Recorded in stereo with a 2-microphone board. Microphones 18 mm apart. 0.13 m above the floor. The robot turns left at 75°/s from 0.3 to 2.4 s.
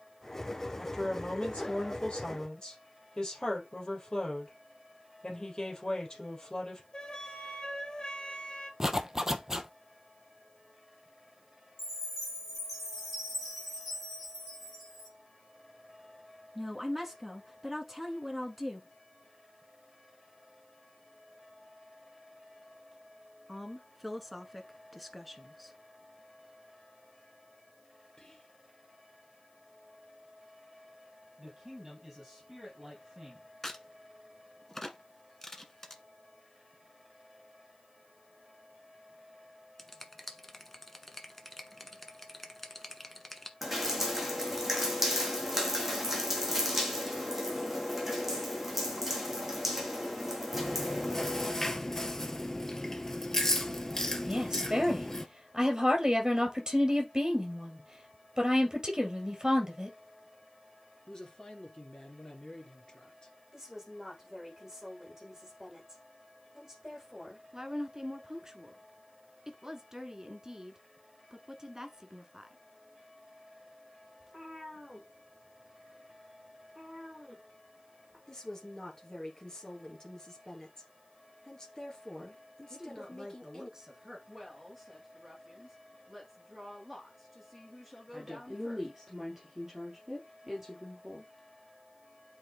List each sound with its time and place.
0.8 s a woman speaking: 160° left, 3.5 m; by 6.8 s 40° left, 3.5 m
6.9 s a flute: 45° left (ahead or behind), 1.6 m
8.8 s a zipper: 25° right (ahead or behind), 0.8 m
11.8 s a chime: 15° right (ahead or behind), 4.5 m
16.6 s a woman speaking: 5° right (ahead or behind), 1.4 m
23.5 s a woman speaking: centre (ahead or behind), 1.3 m
28.2 s whispering: 25° left (ahead or behind), 3.5 m
31.4 s a man speaking: 30° right (ahead or behind), 4.5 m
33.6 s a crack: 20° left (ahead or behind), 1.2 m
39.8 s a finger snap: 10° left (ahead or behind), 1.2 m
43.6 s dripping: 10° right (ahead or behind), 3.5 m
50.5 s chewing: 25° left (ahead or behind), 0.9 m
54.3 s a woman speaking: 40° right (ahead or behind), 2.5 m
61.1 s a man speaking: 45° left (ahead or behind), 2.5 m
63.5 s a woman speaking: 15° right (ahead or behind), 8 m
67.5 s a woman speaking: 30° right (ahead or behind), 1.2 m
74.2 s a cat meowing: 20° right (ahead or behind), 3.5 m
78.3 s a woman speaking: 30° left (ahead or behind), 3 m
82.7 s a woman speaking: 30° right (ahead or behind), 5.5 m
84.3 s a woman speaking: centre (ahead or behind), 7.5 m
88.1 s a woman speaking: 20° right (ahead or behind), 3 m